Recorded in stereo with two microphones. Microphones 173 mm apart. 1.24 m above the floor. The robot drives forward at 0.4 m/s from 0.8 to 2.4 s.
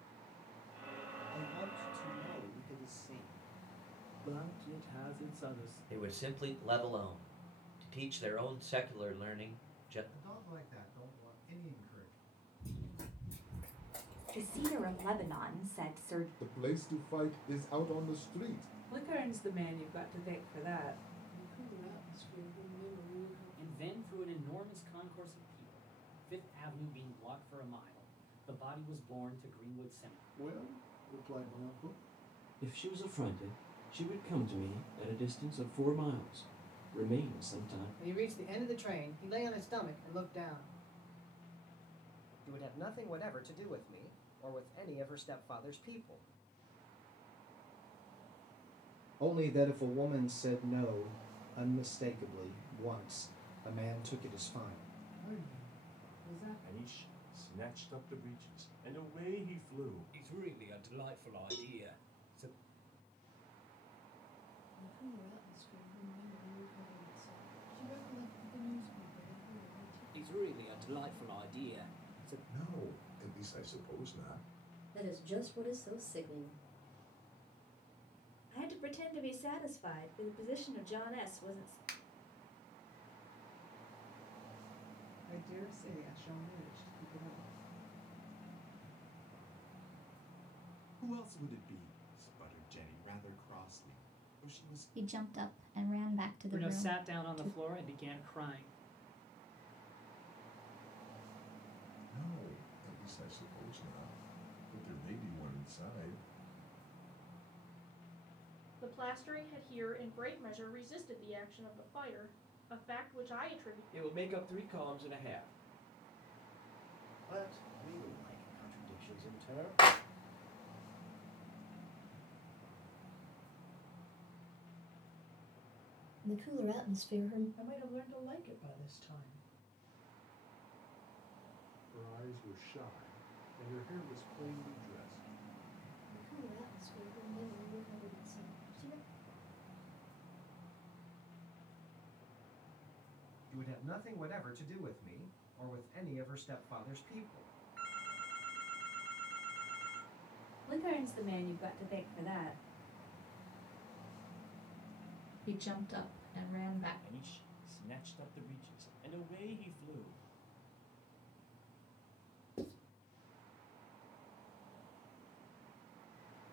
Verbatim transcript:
I want to know if it is sane. But it has its others. They would simply let alone, to teach their own secular learning. Ju- a dog like that don't want any encouragement. Jasina of Lebanon said, Sir, the place to fight is out on the street. Liquorn's the man you've got to thank for that. And then through an enormous concourse of people, Fifth Avenue being blocked for a mile, the body was borne to Greenwood Cemetery. Well, replied my uncle, if she was affronted, she would come to me at a distance of four miles, remain some time. When he reached the end of the train, he lay on his stomach and looked down. He would have nothing whatever to do with me, or with any of her stepfather's people. Only that if a woman said no, unmistakably, once, a man took it as fine. And he sh- snatched up the breeches, and away he flew. It's really a delightful idea. It's a... It's really a delightful idea. It's a... No, at least I suppose not. That is just what is so sickening. I had to pretend to be satisfied, for the position of John S. wasn't... I dare say I shall manage to keep it up. Who else would it be? Sputtered Jenny, rather crossly. Oh, she was... He jumped up and ran back to the Bruno room. Bruno sat down on the floor and began crying. No, at least I suppose not. But there may be one inside. The plastering had here in great measure resisted the action of the fire, a fact which I attribute. It will make up three columns and a half. But we will like contradictions in turn. The cooler atmosphere. I might have learned to like it by this time. Her eyes were shy, and her hair was plainly dressed. The cooler atmosphere will never recover itself. You would have nothing whatever to do with me, or with any of her stepfather's people. Liquorn's the man you've got to thank for that. He jumped up and ran back. And he sh- snatched up the breeches, and away he flew.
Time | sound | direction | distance
1.3 | a man speaking | 40° right (ahead or behind) | 1.6 m
4.2 | a man speaking | 20° right (ahead or behind) | 1.8 m
5.9 | a man speaking | 40° right (ahead or behind) | 0.7 m
10.1 | a man speaking | 10° left (ahead or behind) | 2.5 m
12.6 | running footsteps | 20° left (ahead or behind) | 1.6 m
14.3 | a woman speaking | 15° right (ahead or behind) | 1.0 m
16.4 | a man speaking | 30° left (ahead or behind) | 0.5 m
18.9 | a woman speaking | 25° right (ahead or behind) | 1.4 m
21.3 | a woman speaking | 15° left (ahead or behind) | 1.7 m
23.6 | a man speaking | 15° right (ahead or behind) | 2 m
30.4 | a man speaking | 35° right (ahead or behind) | 1.6 m
32.6 | a man speaking | 30° right (ahead or behind) | 0.7 m
38.0 | a man speaking | 5° right (ahead or behind) | 2 m
42.5 | a man speaking | 25° left (ahead or behind) | 0.5 m
49.2 | a man speaking | 45° right (ahead or behind) | 0.5 m
55.2 | a woman speaking | 30° left (ahead or behind) | 1.4 m
56.6 | a man speaking | 20° right (ahead or behind) | 1.6 m
60.1 | a man speaking | 60° right (ahead or behind) | 0.5 m
61.5 | a cowbell | 10° left (ahead or behind) | 0.9 m
64.8 | a woman speaking | 15° right (ahead or behind) | 2.5 m
70.1 | a man speaking | 25° right (ahead or behind) | 0.6 m
72.5 | a man speaking | 20° left (ahead or behind) | 1.6 m
74.9 | a woman speaking | 10° right (ahead or behind) | 1.3 m
78.5 | a woman speaking | 40° left (ahead or behind) | 1.1 m
81.9 | a finger snap | 60° right (ahead or behind) | 0.8 m
85.3 | a woman speaking | 20° right (ahead or behind) | 0.9 m
91.0 | a man speaking | 35° left (ahead or behind) | 0.9 m
95.0 | a woman speaking | 45° right (ahead or behind) | 0.6 m
96.5 | a man speaking | 5° right (ahead or behind) | 0.7 m
102.1 | a man speaking | 35° left (ahead or behind) | 1.4 m
108.8 | a woman speaking | 5° right (ahead or behind) | 1.3 m
113.9 | a man speaking | 25° right (ahead or behind) | 1.4 m
117.3 | a man speaking | 5° left (ahead or behind) | 2 m
119.8 | a clap | 30° left (ahead or behind) | 0.5 m
126.2 | a woman speaking | 40° right (ahead or behind) | 0.7 m
127.6 | a woman speaking | 55° left (ahead or behind) | 1.2 m
131.9 | a man speaking | 20° right (ahead or behind) | 0.8 m
136.1 | a woman speaking | 10° right (ahead or behind) | 1.8 m
143.5 | a man speaking | 10° left (ahead or behind) | 2.5 m
147.8 | a phone ringing | 5° left (ahead or behind) | 1.4 m
150.7 | a woman speaking | 10° right (ahead or behind) | 2 m
155.5 | a woman speaking | 85° left | 1.1 m
157.0 | a man speaking | 45° left (ahead or behind) | 0.6 m
162.6 | writing | 15° right (ahead or behind) | 1.3 m